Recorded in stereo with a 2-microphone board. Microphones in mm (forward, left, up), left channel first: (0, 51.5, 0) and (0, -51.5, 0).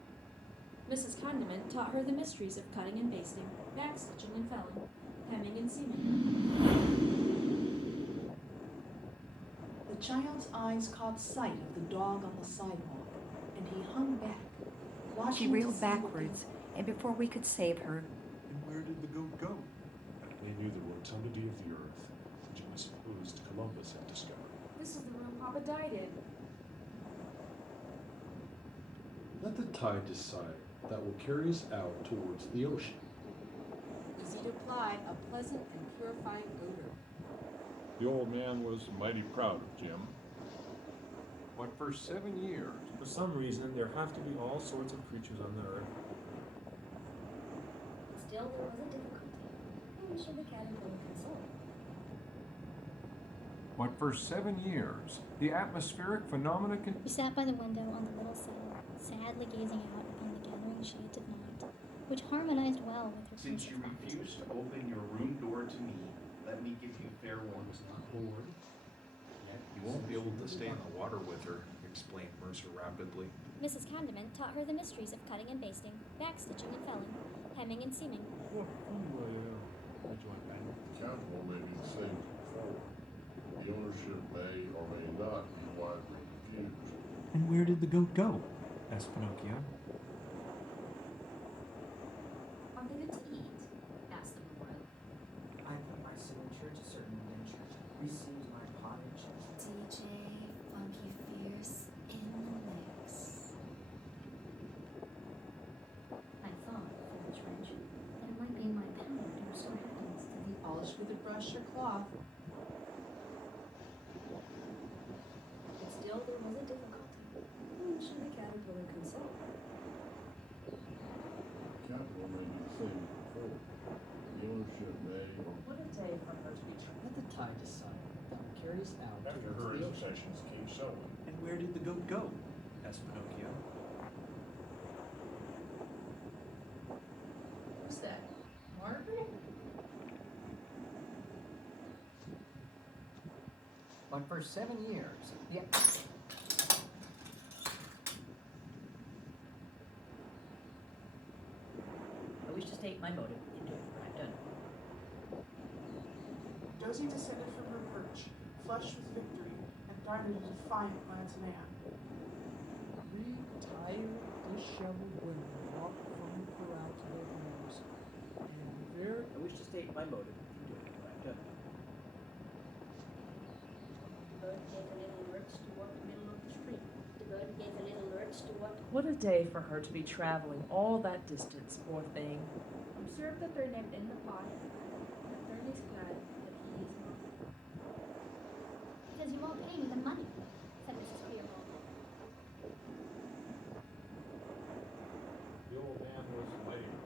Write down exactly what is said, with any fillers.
Missus Condiment taught her the mysteries of cutting and basting, backstitching and felling, hemming and seaming. The child's eyes caught sight of the dog on the sidewalk, and he hung back. She reeled backwards, and before we could save her... And where did the goat go? We knew the rotundity of the earth, which it was supposed Columbus had discovered. This is the room Papa died in. Let the tide decide. That will carry us out towards the ocean. Easy to apply a pleasant and purifying odor. The old man was mighty proud of Jim. What, for seven years? For some reason, there have to be all sorts of creatures on the earth. Still, there was a difficulty. Whom should the caterpillar consult? What, for seven years? The atmospheric phenomena can... We sat by the window on the little sill, sadly gazing out upon the gathering shades of night, which harmonized well with her. Since you refuse to open your room door to me, let me give you fair warning. Not bored. You won't be able to stay in the water with her, explained Mercer rapidly. Missus Condiment taught her the mysteries of cutting and basting, backstitching and felling, hemming and seaming. What fun I am, rejoined Ben. The caterpillar may be the same as before. The ownership may or may not be widely confused. And where did the goat go? Asked Pinocchio. Are they good to eat? Asked the boy. I put my signature to certain indentures. Receives my pottage. D J, Funky Fierce, in the mix. I thought, for the trench, that it might be in my power to restore happiness to the... Polish with a brush or cloth. But still, there was a difficulty. Whom should the caterpillar consult? The caterpillar may be the same as before. The ownership may... What a day for her to be turned. Let the tide decide. That will carry us out. After her possessions came Selwyn. And where did the goat go? Asked Pinocchio. Who's that? Margaret? But for seven years, yeah. I wish to state my motive in doing what I've done. Josie descended from her perch, flushed with victory, and darted a defiant glance at Anne. Three tired, disheveled women walked from the corral to their homes, and there... I wish to state my motive in doing what I've done. The bird gave a little lurch toward the middle of the street. The bird gave a little lurch toward... What a day for her to be traveling all that distance, poor thing. Observe that they're named in the pot. The bird is glad that he is not. Because you won't pay me the money, said Missus Peerball. The old man was mighty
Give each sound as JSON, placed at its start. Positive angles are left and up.
{"t": 0.9, "sound": "a woman speaking", "side_deg": -45, "distance_m": 1.2}
{"t": 5.9, "sound": "a whoosh", "side_deg": -60, "distance_m": 3.0}
{"t": 9.9, "sound": "a woman speaking", "side_deg": -10, "distance_m": 2.5}
{"t": 15.3, "sound": "a woman speaking", "side_deg": -15, "distance_m": 0.7}
{"t": 18.5, "sound": "a man speaking", "side_deg": -25, "distance_m": 1.6}
{"t": 20.4, "sound": "a man speaking", "side_deg": -75, "distance_m": 1.6}
{"t": 24.8, "sound": "a woman speaking", "side_deg": -30, "distance_m": 2.0}
{"t": 29.4, "sound": "a man speaking", "side_deg": -10, "distance_m": 1.2}
{"t": 34.2, "sound": "a woman speaking", "side_deg": -35, "distance_m": 1.0}
{"t": 38.0, "sound": "a man speaking", "side_deg": -75, "distance_m": 0.7}
{"t": 41.6, "sound": "a man speaking", "side_deg": 10, "distance_m": 1.0}
{"t": 43.0, "sound": "a man speaking", "side_deg": -80, "distance_m": 1.0}
{"t": 48.1, "sound": "a woman speaking", "side_deg": -45, "distance_m": 6.0}
{"t": 53.8, "sound": "a man speaking", "side_deg": 25, "distance_m": 0.9}
{"t": 57.0, "sound": "a woman speaking", "side_deg": 80, "distance_m": 0.5}
{"t": 63.4, "sound": "a man speaking", "side_deg": -10, "distance_m": 3.0}
{"t": 67.5, "sound": "a man speaking", "side_deg": -80, "distance_m": 2.5}
{"t": 69.7, "sound": "a man speaking", "side_deg": -10, "distance_m": 1.7}
{"t": 73.6, "sound": "a woman speaking", "side_deg": 65, "distance_m": 0.5}
{"t": 78.5, "sound": "a man speaking", "side_deg": -75, "distance_m": 1.0}
{"t": 80.8, "sound": "a man speaking", "side_deg": -45, "distance_m": 5.0}
{"t": 87.3, "sound": "a man speaking", "side_deg": 35, "distance_m": 0.7}
{"t": 92.8, "sound": "a woman speaking", "side_deg": -10, "distance_m": 3.0}
{"t": 95.6, "sound": "a man speaking", "side_deg": -65, "distance_m": 4.0}
{"t": 99.6, "sound": "a woman speaking", "side_deg": -35, "distance_m": 5.0}
{"t": 106.4, "sound": "a woman speaking", "side_deg": -20, "distance_m": 2.5}
{"t": 110.6, "sound": "a woman speaking", "side_deg": -55, "distance_m": 3.0}
{"t": 115.8, "sound": "a woman speaking", "side_deg": -45, "distance_m": 3.5}
{"t": 121.7, "sound": "a man speaking", "side_deg": -50, "distance_m": 1.7}
{"t": 125.6, "sound": "a woman speaking", "side_deg": -45, "distance_m": 6.5}
{"t": 127.0, "sound": "a man speaking", "side_deg": -90, "distance_m": 1.5}
{"t": 129.2, "sound": "a man speaking", "side_deg": -55, "distance_m": 6.0}
{"t": 131.3, "sound": "a man speaking", "side_deg": -10, "distance_m": 1.6}
{"t": 137.8, "sound": "a woman speaking", "side_deg": -35, "distance_m": 4.5}
{"t": 144.1, "sound": "a man speaking", "side_deg": -45, "distance_m": 1.3}
{"t": 145.7, "sound": "crushing", "side_deg": -25, "distance_m": 1.5}
{"t": 152.5, "sound": "a man speaking", "side_deg": 10, "distance_m": 2.5}
{"t": 156.8, "sound": "a woman speaking", "side_deg": -45, "distance_m": 4.0}
{"t": 163.1, "sound": "a woman speaking", "side_deg": -50, "distance_m": 0.8}
{"t": 169.3, "sound": "a man speaking", "side_deg": 25, "distance_m": 3.0}
{"t": 174.3, "sound": "a woman speaking", "side_deg": 15, "distance_m": 3.0}
{"t": 177.2, "sound": "a woman speaking", "side_deg": 0, "distance_m": 2.5}
{"t": 178.9, "sound": "a woman speaking", "side_deg": -20, "distance_m": 1.0}
{"t": 182.9, "sound": "a woman speaking", "side_deg": -20, "distance_m": 3.0}
{"t": 189.1, "sound": "a woman speaking", "side_deg": -45, "distance_m": 1.5}
{"t": 195.7, "sound": "a man speaking", "side_deg": -40, "distance_m": 4.0}